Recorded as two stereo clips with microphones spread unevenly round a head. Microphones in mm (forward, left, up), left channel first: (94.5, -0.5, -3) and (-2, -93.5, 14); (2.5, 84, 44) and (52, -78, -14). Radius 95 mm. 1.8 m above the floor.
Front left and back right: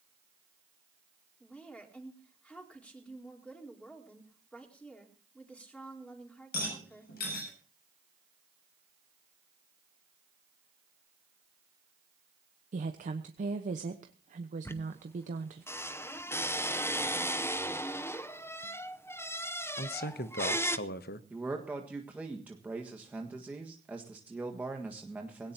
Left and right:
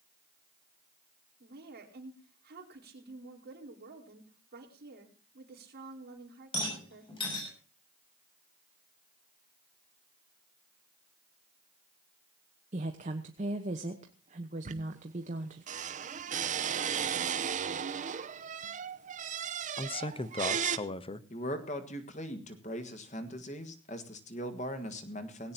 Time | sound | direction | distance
1.4 | a woman speaking | 40° right | 4 m
6.5 | a rattle | 50° left | 7.5 m
12.7 | a woman speaking | 135° right | 1.0 m
14.7 | a squeak | 25° right | 0.7 m
19.8 | a man speaking | 50° left | 1.0 m
21.3 | a man speaking | 145° left | 1.5 m